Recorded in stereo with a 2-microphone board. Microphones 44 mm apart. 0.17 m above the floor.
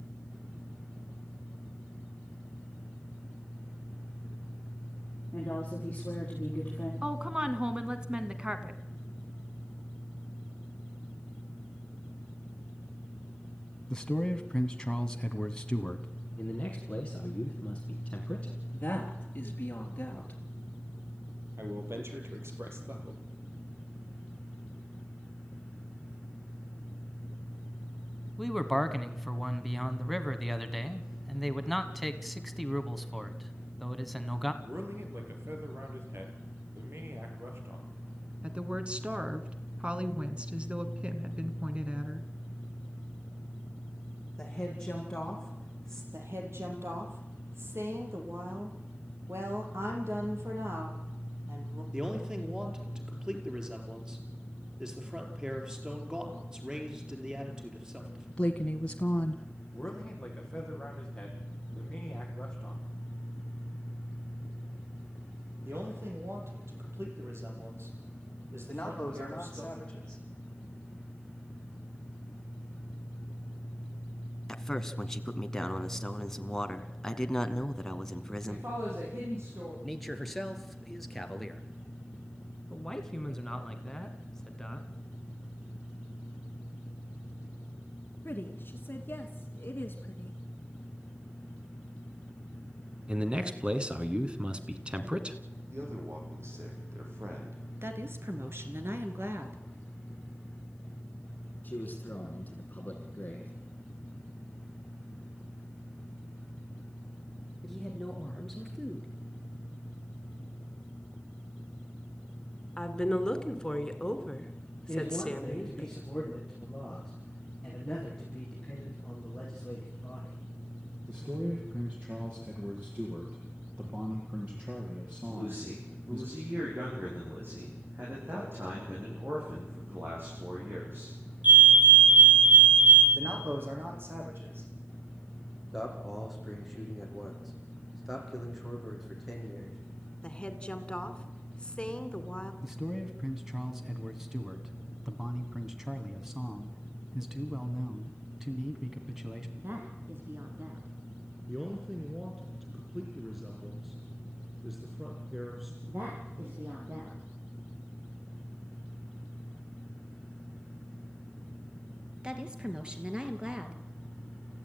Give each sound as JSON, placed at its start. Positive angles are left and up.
{"t": 5.3, "sound": "a woman speaking", "side_deg": 30, "distance_m": 6.0}
{"t": 7.0, "sound": "a woman speaking", "side_deg": -20, "distance_m": 1.5}
{"t": 13.9, "sound": "a man speaking", "side_deg": 20, "distance_m": 1.1}
{"t": 16.4, "sound": "a man speaking", "side_deg": 30, "distance_m": 2.0}
{"t": 18.7, "sound": "a woman speaking", "side_deg": 35, "distance_m": 3.5}
{"t": 21.6, "sound": "a man speaking", "side_deg": -75, "distance_m": 4.0}
{"t": 28.4, "sound": "a man speaking", "side_deg": 0, "distance_m": 1.4}
{"t": 34.6, "sound": "a man speaking", "side_deg": -65, "distance_m": 4.5}
{"t": 38.4, "sound": "a woman speaking", "side_deg": -25, "distance_m": 1.8}
{"t": 44.4, "sound": "a woman speaking", "side_deg": 15, "distance_m": 8.5}
{"t": 46.1, "sound": "a woman speaking", "side_deg": -75, "distance_m": 4.5}
{"t": 51.9, "sound": "a man speaking", "side_deg": -20, "distance_m": 4.0}
{"t": 58.4, "sound": "a woman speaking", "side_deg": 25, "distance_m": 1.4}
{"t": 59.7, "sound": "a man speaking", "side_deg": 15, "distance_m": 7.0}
{"t": 65.7, "sound": "a man speaking", "side_deg": -75, "distance_m": 7.0}
{"t": 68.7, "sound": "a man speaking", "side_deg": 20, "distance_m": 8.5}
{"t": 74.5, "sound": "a man speaking", "side_deg": 15, "distance_m": 1.6}
{"t": 78.5, "sound": "a woman speaking", "side_deg": -80, "distance_m": 8.5}
{"t": 79.8, "sound": "a man speaking", "side_deg": 5, "distance_m": 2.5}
{"t": 82.7, "sound": "a man speaking", "side_deg": 15, "distance_m": 1.8}
{"t": 88.2, "sound": "a woman speaking", "side_deg": 50, "distance_m": 1.5}
{"t": 93.1, "sound": "a man speaking", "side_deg": -25, "distance_m": 1.6}
{"t": 95.7, "sound": "a man speaking", "side_deg": -75, "distance_m": 7.0}
{"t": 97.8, "sound": "a woman speaking", "side_deg": -65, "distance_m": 3.0}
{"t": 101.6, "sound": "a man speaking", "side_deg": 40, "distance_m": 8.0}
{"t": 107.6, "sound": "a woman speaking", "side_deg": 5, "distance_m": 2.5}
{"t": 112.8, "sound": "a woman speaking", "side_deg": 15, "distance_m": 2.0}
{"t": 114.9, "sound": "a man speaking", "side_deg": 10, "distance_m": 7.0}
{"t": 121.1, "sound": "a man speaking", "side_deg": -40, "distance_m": 5.0}
{"t": 125.3, "sound": "a man speaking", "side_deg": -50, "distance_m": 9.0}
{"t": 131.4, "sound": "a fire alarm", "side_deg": -35, "distance_m": 4.5}
{"t": 133.1, "sound": "a man speaking", "side_deg": -60, "distance_m": 7.0}
{"t": 135.7, "sound": "a man speaking", "side_deg": 0, "distance_m": 8.0}
{"t": 140.2, "sound": "a woman speaking", "side_deg": 25, "distance_m": 2.0}
{"t": 142.6, "sound": "a man speaking", "side_deg": -5, "distance_m": 1.8}
{"t": 149.6, "sound": "a woman speaking", "side_deg": -55, "distance_m": 2.5}
{"t": 151.5, "sound": "a man speaking", "side_deg": -5, "distance_m": 4.0}
{"t": 155.9, "sound": "a woman speaking", "side_deg": -60, "distance_m": 5.0}
{"t": 162.2, "sound": "a woman speaking", "side_deg": -20, "distance_m": 2.5}